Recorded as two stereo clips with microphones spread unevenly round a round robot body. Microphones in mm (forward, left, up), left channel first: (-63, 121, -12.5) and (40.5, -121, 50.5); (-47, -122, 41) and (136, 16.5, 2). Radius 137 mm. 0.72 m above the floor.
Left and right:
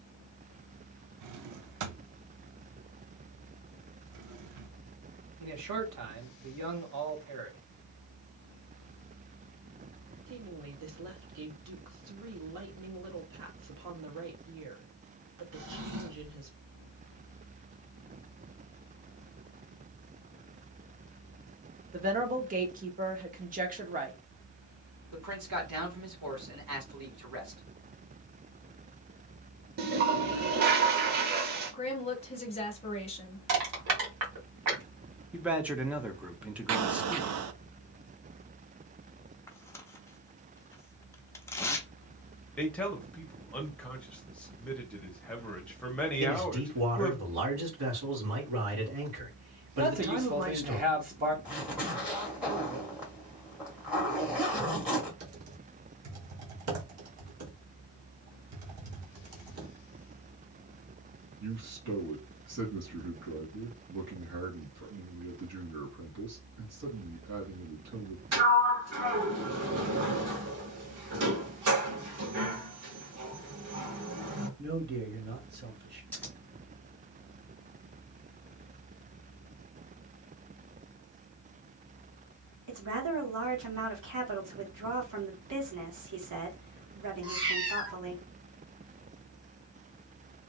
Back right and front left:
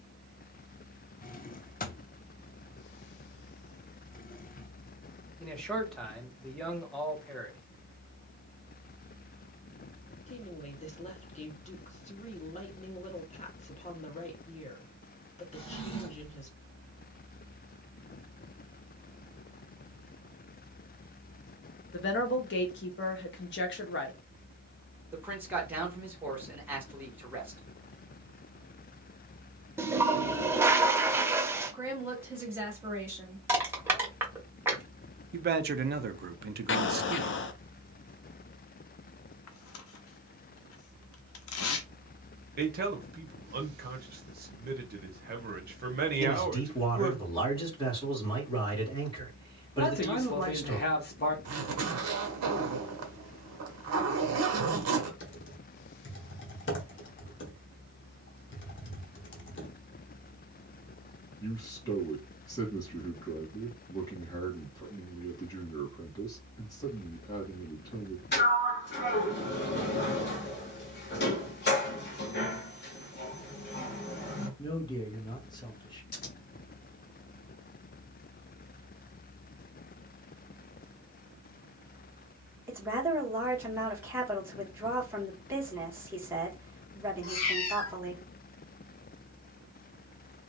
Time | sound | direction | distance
1.2 | a drawer | 85° right | 0.6 m
5.4 | a man speaking | 50° right | 1.3 m
10.3 | a woman speaking | 80° right | 1.5 m
15.5 | a drawer | 80° right | 1.4 m
21.9 | a woman speaking | 130° right | 0.9 m
25.1 | a man speaking | 40° right | 1.9 m
29.8 | a toilet flushing | 50° right | 0.5 m
31.7 | a woman speaking | 95° left | 1.1 m
33.5 | crushing | 45° right | 1.7 m
35.3 | a man speaking | 30° left | 0.6 m
36.7 | an explosion | 100° right | 0.5 m
39.5 | tearing paper | 175° right | 0.5 m
42.6 | a man speaking | 40° left | 1.0 m
46.2 | a man speaking | 70° right | 1.9 m
49.8 | a man speaking | 125° right | 1.0 m
51.5 | a zipper | 20° left | 1.3 m
55.2 | typing on a keyboard | 105° right | 1.2 m
61.4 | a man speaking | 65° right | 1.5 m
68.3 | a sliding door | 100° right | 1.6 m
74.6 | a man speaking | 75° right | 0.9 m
76.1 | scissors | 175° left | 1.2 m
82.7 | a woman speaking | 40° right | 1.8 m
87.2 | a cat meowing | 130° right | 1.1 m